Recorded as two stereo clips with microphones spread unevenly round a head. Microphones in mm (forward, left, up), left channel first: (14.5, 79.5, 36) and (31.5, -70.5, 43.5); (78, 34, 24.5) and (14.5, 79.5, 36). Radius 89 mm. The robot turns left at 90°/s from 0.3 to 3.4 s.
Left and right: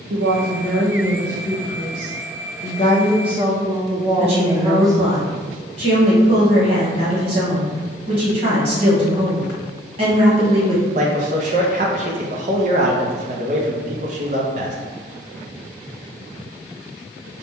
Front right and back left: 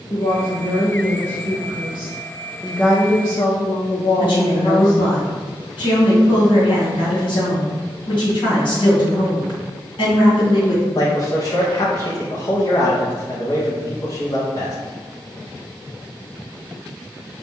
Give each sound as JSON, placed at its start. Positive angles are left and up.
{"t": 0.1, "sound": "a woman speaking", "azimuth_deg": -95, "distance_m": 0.5}
{"t": 4.2, "sound": "a woman speaking", "azimuth_deg": -45, "distance_m": 1.8}
{"t": 10.9, "sound": "a man speaking", "azimuth_deg": -90, "distance_m": 0.5}